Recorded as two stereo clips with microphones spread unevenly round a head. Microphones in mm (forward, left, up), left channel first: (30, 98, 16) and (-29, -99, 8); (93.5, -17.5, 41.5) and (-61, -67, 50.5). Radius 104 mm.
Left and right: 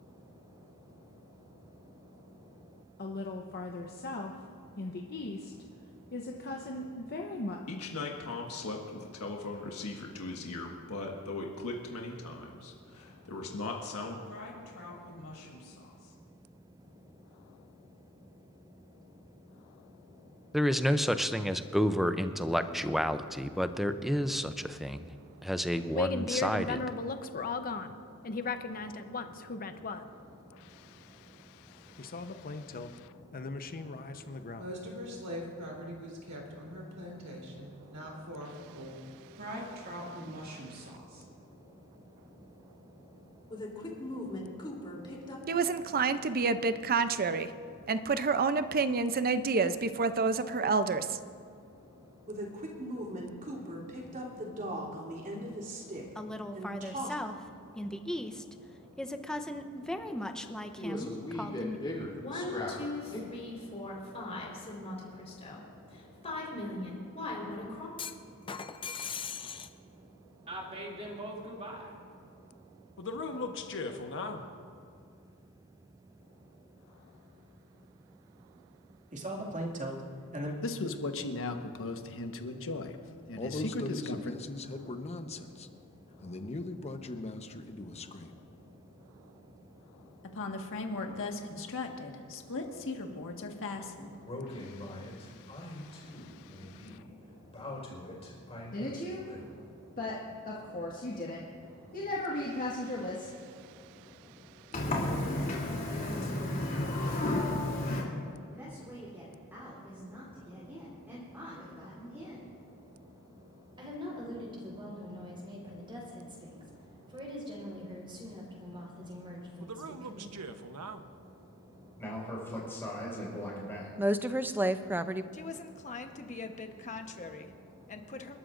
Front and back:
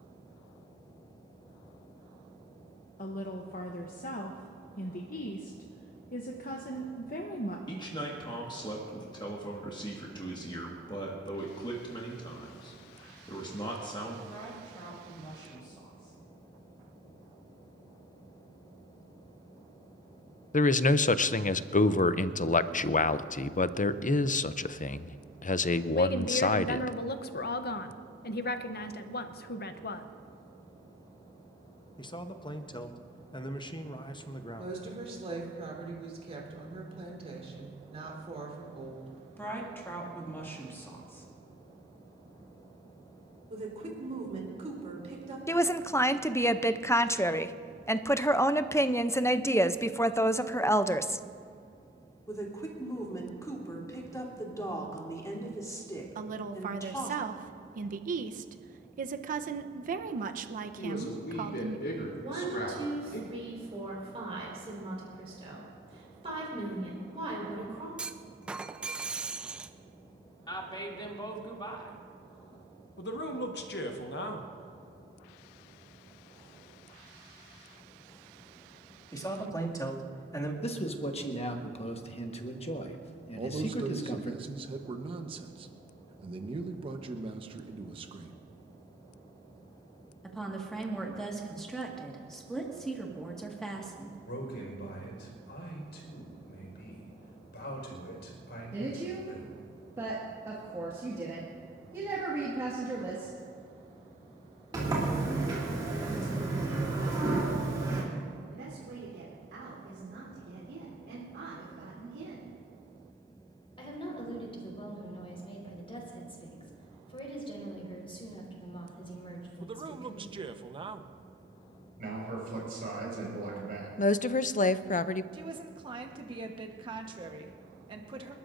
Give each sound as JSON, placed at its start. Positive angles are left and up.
{"t": 3.0, "sound": "a woman speaking", "azimuth_deg": 35, "distance_m": 0.9}
{"t": 7.7, "sound": "a man speaking", "azimuth_deg": 80, "distance_m": 1.5}
{"t": 14.3, "sound": "a woman speaking", "azimuth_deg": 85, "distance_m": 5.5}
{"t": 20.5, "sound": "a man speaking", "azimuth_deg": -20, "distance_m": 0.5}
{"t": 25.9, "sound": "a woman speaking", "azimuth_deg": 25, "distance_m": 0.8}
{"t": 32.0, "sound": "a man speaking", "azimuth_deg": 60, "distance_m": 0.8}
{"t": 34.6, "sound": "a woman speaking", "azimuth_deg": -110, "distance_m": 3.5}
{"t": 39.4, "sound": "a woman speaking", "azimuth_deg": -60, "distance_m": 2.0}
{"t": 43.5, "sound": "a woman speaking", "azimuth_deg": 140, "distance_m": 3.5}
{"t": 45.5, "sound": "a woman speaking", "azimuth_deg": -60, "distance_m": 0.6}
{"t": 52.3, "sound": "a woman speaking", "azimuth_deg": -55, "distance_m": 3.0}
{"t": 56.1, "sound": "a woman speaking", "azimuth_deg": 160, "distance_m": 0.8}
{"t": 60.8, "sound": "a man speaking", "azimuth_deg": 5, "distance_m": 3.5}
{"t": 62.2, "sound": "a woman speaking", "azimuth_deg": 135, "distance_m": 4.5}
{"t": 68.0, "sound": "a clunk", "azimuth_deg": 115, "distance_m": 0.6}
{"t": 70.5, "sound": "a woman speaking", "azimuth_deg": -45, "distance_m": 2.5}
{"t": 73.0, "sound": "a man speaking", "azimuth_deg": 40, "distance_m": 1.2}
{"t": 79.1, "sound": "a man speaking", "azimuth_deg": -50, "distance_m": 2.0}
{"t": 80.6, "sound": "a man speaking", "azimuth_deg": 65, "distance_m": 1.2}
{"t": 83.4, "sound": "a man speaking", "azimuth_deg": 135, "distance_m": 1.0}
{"t": 90.2, "sound": "a woman speaking", "azimuth_deg": 105, "distance_m": 1.7}
{"t": 94.2, "sound": "a man speaking", "azimuth_deg": 10, "distance_m": 5.0}
{"t": 98.7, "sound": "a woman speaking", "azimuth_deg": 125, "distance_m": 1.6}
{"t": 104.7, "sound": "a sliding door", "azimuth_deg": 125, "distance_m": 3.0}
{"t": 108.5, "sound": "a woman speaking", "azimuth_deg": 175, "distance_m": 3.5}
{"t": 113.8, "sound": "a woman speaking", "azimuth_deg": -40, "distance_m": 4.5}
{"t": 119.6, "sound": "a man speaking", "azimuth_deg": -100, "distance_m": 1.0}
{"t": 122.0, "sound": "a man speaking", "azimuth_deg": 155, "distance_m": 5.5}
{"t": 124.0, "sound": "a woman speaking", "azimuth_deg": -25, "distance_m": 0.5}
{"t": 125.3, "sound": "a woman speaking", "azimuth_deg": 130, "distance_m": 1.1}